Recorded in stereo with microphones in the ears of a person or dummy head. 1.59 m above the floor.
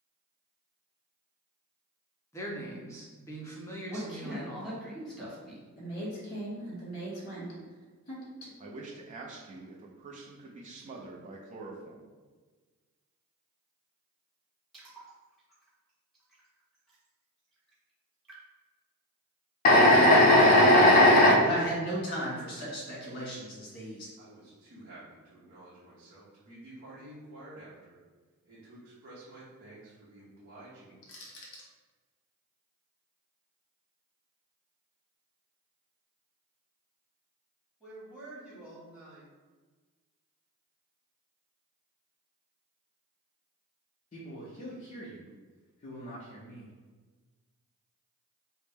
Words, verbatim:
Their names, being familiar to What me can all that only. green stuff mean? The maids came and the maids went. And t- I wish to ask you if a person could be smothered by chloroform. But I had no time for such speculations as these. I was too happy to acknowledge myself to be the party inquired after, and to express my thanks for the obliging. Where were you, Alt nine? People will hear hear you who will not hear me.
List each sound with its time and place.
2.3 s a man speaking: 10° left (ahead or behind), 0.5 m
3.9 s a man speaking: 5° left (ahead or behind), 1.6 m
5.8 s a woman speaking: 60° left (ahead or behind), 1.9 m
8.6 s a man speaking: 45° right (ahead or behind), 0.7 m
14.7 s a splash: 5° left (ahead or behind), 1.0 m
19.6 s a drill: 50° left (ahead or behind), 0.6 m
21.4 s a man speaking: 65° left (ahead or behind), 1.7 m
24.2 s a man speaking: 60° right (ahead or behind), 1.0 m
31.0 s crushing: 70° left (ahead or behind), 0.9 m
37.8 s a man speaking: 20° left (ahead or behind), 1.9 m
44.1 s a man speaking: 45° left (ahead or behind), 0.8 m